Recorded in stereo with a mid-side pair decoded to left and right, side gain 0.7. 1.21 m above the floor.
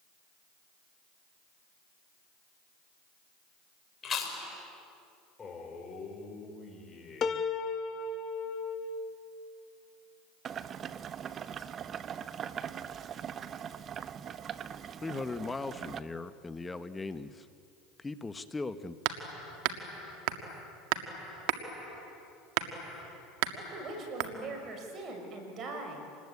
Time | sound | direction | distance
4.0 | chewing | 30° left | 5 m
5.4 | a man speaking | 20° left | 5.5 m
7.2 | a piano | 35° left | 1.8 m
10.4 | boiling | 40° right | 0.8 m
15.0 | a man speaking | 15° left | 1.2 m
19.1 | hammering | 70° right | 1.9 m
23.5 | a woman speaking | 45° right | 6.5 m